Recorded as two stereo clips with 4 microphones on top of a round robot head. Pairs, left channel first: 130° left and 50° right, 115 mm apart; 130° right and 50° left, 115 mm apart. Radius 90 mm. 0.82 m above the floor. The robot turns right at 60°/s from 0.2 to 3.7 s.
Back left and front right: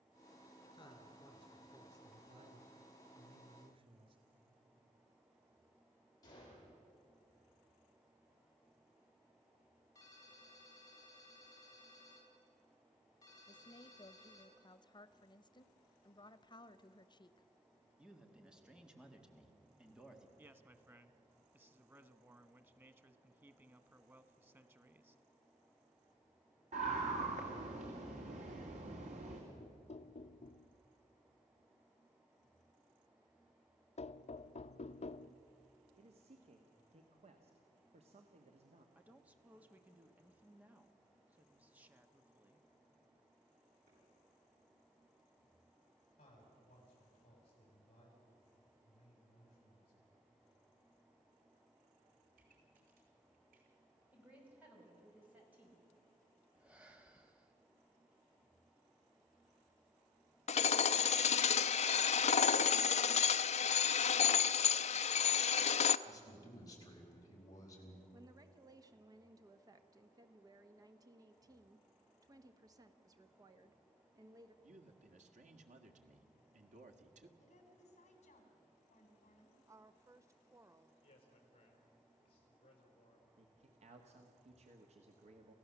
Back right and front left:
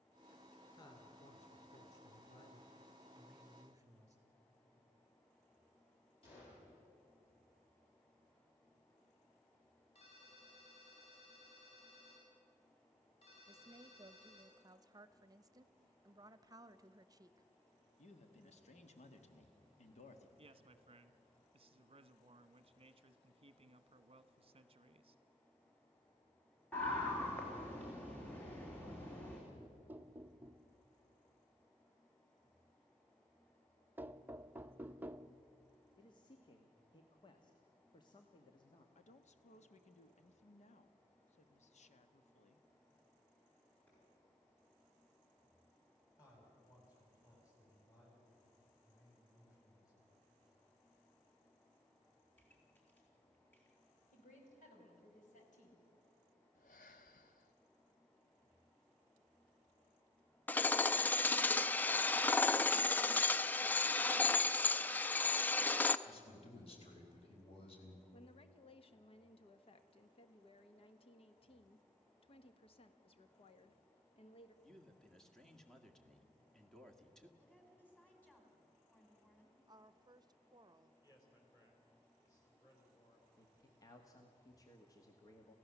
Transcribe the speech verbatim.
Ah, forse, forse, vai, dimmi, dimmi se non lo sapevo. Dismay filled Julia Cloud's heart for an instant and brought a pallor to her cheek. You have been a strange mother to me, and Dorothy. Yes, my friend. This is a reservoir in which nature has been heaping up her wealth for centuries. It is seeking a quest for something that is not. I don't suppose we can do anything now, said Missus Shadwood. I once or twice did invite you to make movements. He breathed heavily through his set teeth. This would demonstrate that he was in. When the regulation went into effect in February nineteen eighteen, twenty percent was required, and later. You have been a strange mother to me, and Dorothy too. Get beside each other. Our first quarrel. Yes, my friend. This is the reservoir. The outside feature which is agreeable.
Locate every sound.
0.7 s a man speaking: 170° left, 3.5 m; by 4.2 s 15° right, 3.5 m
6.2 s a gunshot: 170° right, 9.5 m
9.9 s a ringtone: 165° right, 4.5 m
13.4 s a woman speaking: 95° left, 0.9 m
18.0 s a man speaking: 135° right, 1.9 m
20.4 s a man speaking: 20° left, 1.1 m
26.7 s a scream: 55° right, 2.5 m
29.6 s knocking: 125° left, 0.6 m
36.0 s a man speaking: 80° right, 1.4 m
39.0 s a woman speaking: 125° right, 1.3 m
43.9 s a clap: 50° right, 9.5 m
46.2 s a man speaking: 170° left, 7 m
52.3 s a pop: 55° right, 3.5 m
54.1 s a woman speaking: 125° right, 5 m
56.5 s breathing: 130° right, 0.9 m
60.5 s hammering: 155° left, 0.5 m
66.1 s a man speaking: 170° right, 4 m
68.1 s a woman speaking: 105° right, 1.3 m
74.6 s a man speaking: 45° right, 1.8 m
77.4 s a woman speaking: 155° left, 4 m
79.7 s a woman speaking: 5° left, 1.0 m
81.0 s a man speaking: 170° left, 4 m
83.4 s a man speaking: 70° right, 1.5 m